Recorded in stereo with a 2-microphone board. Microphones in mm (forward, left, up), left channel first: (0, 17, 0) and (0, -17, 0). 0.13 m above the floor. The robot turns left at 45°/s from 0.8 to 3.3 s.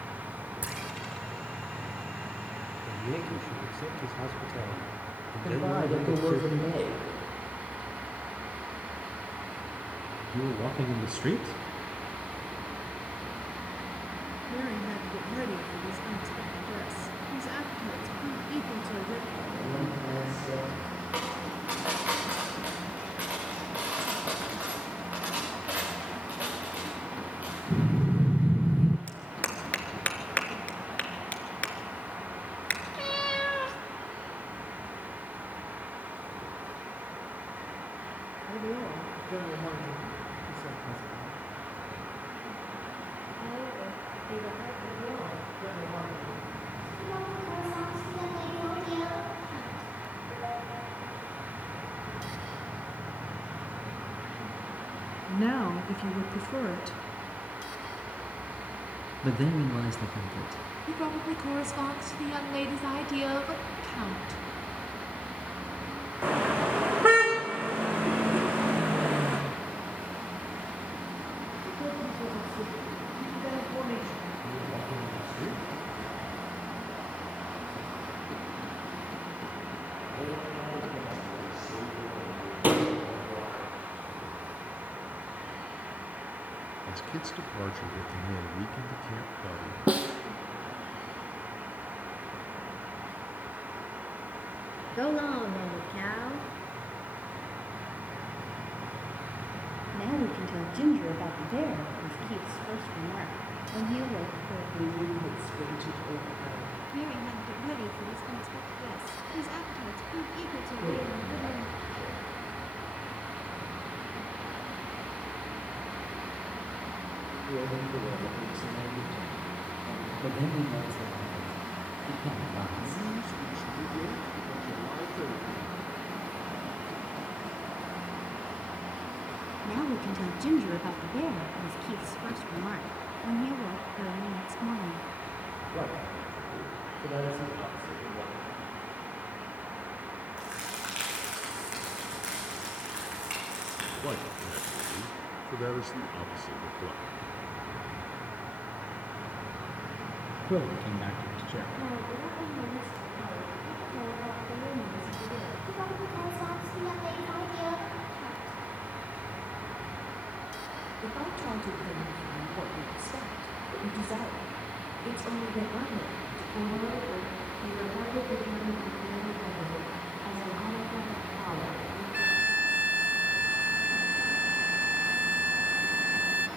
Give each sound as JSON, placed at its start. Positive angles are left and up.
{"t": 0.6, "sound": "a splash", "side_deg": -50, "distance_m": 4.5}
{"t": 2.9, "sound": "a man speaking", "side_deg": -5, "distance_m": 3.0}
{"t": 5.4, "sound": "a woman speaking", "side_deg": -5, "distance_m": 4.0}
{"t": 10.3, "sound": "a man speaking", "side_deg": -35, "distance_m": 1.4}
{"t": 14.5, "sound": "a woman speaking", "side_deg": -5, "distance_m": 1.7}
{"t": 19.3, "sound": "a man speaking", "side_deg": -15, "distance_m": 9.0}
{"t": 21.1, "sound": "a dropped coin", "side_deg": -60, "distance_m": 8.0}
{"t": 27.7, "sound": "breathing", "side_deg": -10, "distance_m": 0.5}
{"t": 29.1, "sound": "a clap", "side_deg": 50, "distance_m": 1.9}
{"t": 32.9, "sound": "a cat meowing", "side_deg": 20, "distance_m": 1.2}
{"t": 38.5, "sound": "a man speaking", "side_deg": -5, "distance_m": 2.5}
{"t": 43.4, "sound": "a woman speaking", "side_deg": -65, "distance_m": 2.5}
{"t": 44.8, "sound": "a man speaking", "side_deg": -40, "distance_m": 7.0}
{"t": 47.0, "sound": "a woman speaking", "side_deg": -20, "distance_m": 6.5}
{"t": 50.3, "sound": "a ringtone", "side_deg": -45, "distance_m": 5.5}
{"t": 55.3, "sound": "a woman speaking", "side_deg": 30, "distance_m": 1.2}
{"t": 59.2, "sound": "a man speaking", "side_deg": -20, "distance_m": 1.2}
{"t": 60.9, "sound": "a woman speaking", "side_deg": -20, "distance_m": 1.1}
{"t": 66.2, "sound": "a car horn", "side_deg": -75, "distance_m": 4.0}
{"t": 71.7, "sound": "a man speaking", "side_deg": -60, "distance_m": 3.0}
{"t": 74.4, "sound": "a man speaking", "side_deg": -45, "distance_m": 5.0}
{"t": 80.1, "sound": "a man speaking", "side_deg": -20, "distance_m": 5.5}
{"t": 82.6, "sound": "a door slam", "side_deg": -70, "distance_m": 3.0}
{"t": 86.9, "sound": "a man speaking", "side_deg": 25, "distance_m": 1.2}
{"t": 89.9, "sound": "a snare drum", "side_deg": -50, "distance_m": 1.5}
{"t": 95.0, "sound": "a woman speaking", "side_deg": 50, "distance_m": 1.6}
{"t": 99.9, "sound": "a woman speaking", "side_deg": -35, "distance_m": 2.5}
{"t": 104.7, "sound": "a woman speaking", "side_deg": -55, "distance_m": 5.0}
{"t": 106.9, "sound": "a woman speaking", "side_deg": 25, "distance_m": 1.2}
{"t": 110.8, "sound": "a man speaking", "side_deg": -40, "distance_m": 6.5}
{"t": 117.5, "sound": "a man speaking", "side_deg": -35, "distance_m": 4.5}
{"t": 120.2, "sound": "a man speaking", "side_deg": -55, "distance_m": 4.0}
{"t": 122.8, "sound": "a man speaking", "side_deg": 15, "distance_m": 1.7}
{"t": 129.6, "sound": "a woman speaking", "side_deg": -10, "distance_m": 1.0}
{"t": 135.7, "sound": "a man speaking", "side_deg": -65, "distance_m": 4.0}
{"t": 140.4, "sound": "a crack", "side_deg": -30, "distance_m": 5.5}
{"t": 144.0, "sound": "a man speaking", "side_deg": 10, "distance_m": 1.3}
{"t": 150.4, "sound": "a man speaking", "side_deg": 35, "distance_m": 2.0}
{"t": 151.8, "sound": "a woman speaking", "side_deg": -45, "distance_m": 6.0}
{"t": 155.7, "sound": "a woman speaking", "side_deg": -40, "distance_m": 5.5}
{"t": 161.0, "sound": "a woman speaking", "side_deg": -60, "distance_m": 5.0}
{"t": 166.7, "sound": "a woman speaking", "side_deg": -50, "distance_m": 8.5}
{"t": 172.1, "sound": "a violin", "side_deg": -65, "distance_m": 0.6}